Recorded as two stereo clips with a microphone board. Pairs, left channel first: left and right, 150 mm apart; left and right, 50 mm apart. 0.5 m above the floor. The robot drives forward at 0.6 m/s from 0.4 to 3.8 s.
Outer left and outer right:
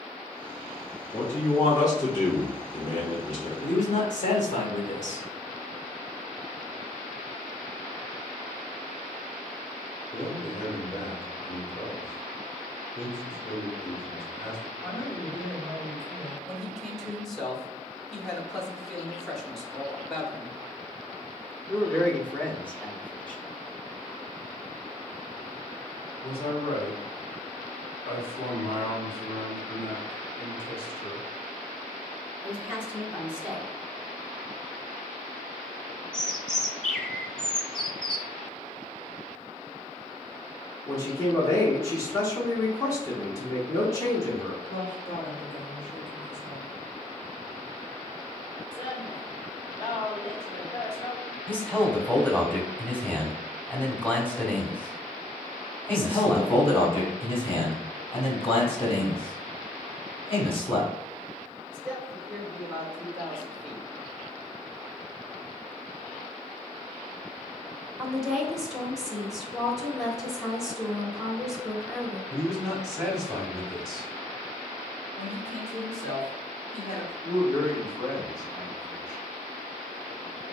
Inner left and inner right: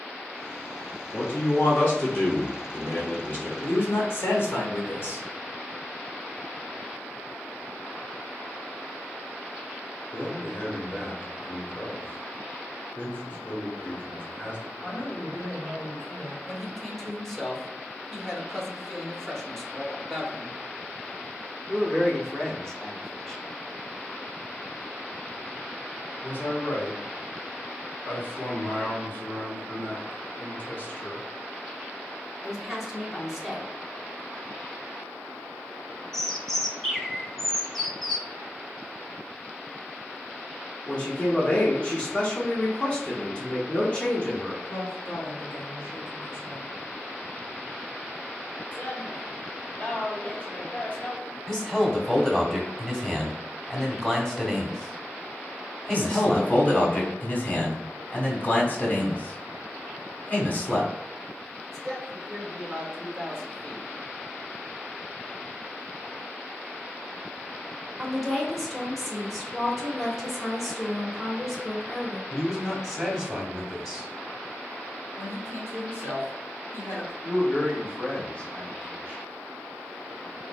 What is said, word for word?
What do you want us to do? Demanded Mister He was not satisfied with this. Well, we have him back in the place. Vincent's little agents asked, I know you were there about him before. When he came to himself, he had a pleasant feeling of freshness all about him. We were very good friends, I finished. Was I right? I flung my arms around her neck and kissed her. It was passed to me by mistake. When she came of age, she specially requested me to make no change in her. Oh, God, I began to shaking his head. Miss held the folded object in his hand and then glanced at Amos. Amos held the folded object in his hand and then glanced at Amos. Amos slept. Its depth appeared to be about two thousand feet. On the day the storm ceased, Walter left his high stool and pondered spoke early. But he was not satisfied with this. When he came to himself, he had a... We were very good friends.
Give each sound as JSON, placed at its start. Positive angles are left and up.
{"t": 1.1, "sound": "a man speaking", "side_deg": 25, "distance_m": 1.7}
{"t": 3.6, "sound": "a man speaking", "side_deg": 60, "distance_m": 1.2}
{"t": 10.1, "sound": "a man speaking", "side_deg": 40, "distance_m": 1.2}
{"t": 14.8, "sound": "a man speaking", "side_deg": 20, "distance_m": 1.4}
{"t": 16.5, "sound": "a man speaking", "side_deg": 0, "distance_m": 0.8}
{"t": 21.7, "sound": "a man speaking", "side_deg": 10, "distance_m": 0.7}
{"t": 26.2, "sound": "a man speaking", "side_deg": 40, "distance_m": 1.3}
{"t": 32.4, "sound": "a woman speaking", "side_deg": -10, "distance_m": 0.9}
{"t": 36.1, "sound": "a bird", "side_deg": 5, "distance_m": 0.5}
{"t": 40.9, "sound": "a man speaking", "side_deg": 20, "distance_m": 0.9}
{"t": 44.6, "sound": "a woman speaking", "side_deg": 45, "distance_m": 1.7}
{"t": 48.7, "sound": "a woman speaking", "side_deg": 25, "distance_m": 1.4}
{"t": 51.5, "sound": "a man speaking", "side_deg": 10, "distance_m": 1.0}
{"t": 55.9, "sound": "a man speaking", "side_deg": 35, "distance_m": 1.1}
{"t": 61.7, "sound": "a man speaking", "side_deg": 5, "distance_m": 1.5}
{"t": 68.0, "sound": "a woman speaking", "side_deg": 0, "distance_m": 1.0}
{"t": 72.3, "sound": "a man speaking", "side_deg": 0, "distance_m": 0.9}
{"t": 75.2, "sound": "a man speaking", "side_deg": 45, "distance_m": 1.4}
{"t": 77.2, "sound": "a man speaking", "side_deg": 25, "distance_m": 1.9}